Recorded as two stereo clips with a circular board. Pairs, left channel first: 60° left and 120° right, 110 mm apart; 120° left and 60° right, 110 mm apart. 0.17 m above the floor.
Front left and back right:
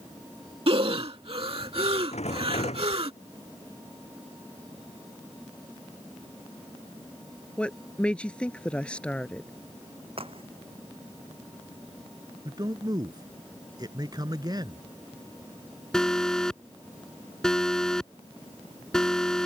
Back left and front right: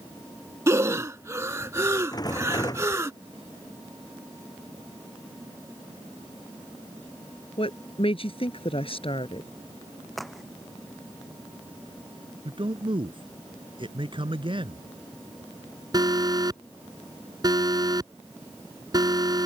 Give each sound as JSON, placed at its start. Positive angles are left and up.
{"t": 0.7, "sound": "breathing", "azimuth_deg": -115}
{"t": 2.1, "sound": "a rattle", "azimuth_deg": 65}
{"t": 7.6, "sound": "a woman speaking", "azimuth_deg": 140}
{"t": 10.2, "sound": "a crack", "azimuth_deg": -150}
{"t": 12.4, "sound": "a man speaking", "azimuth_deg": -80}
{"t": 15.9, "sound": "an alarm", "azimuth_deg": -25}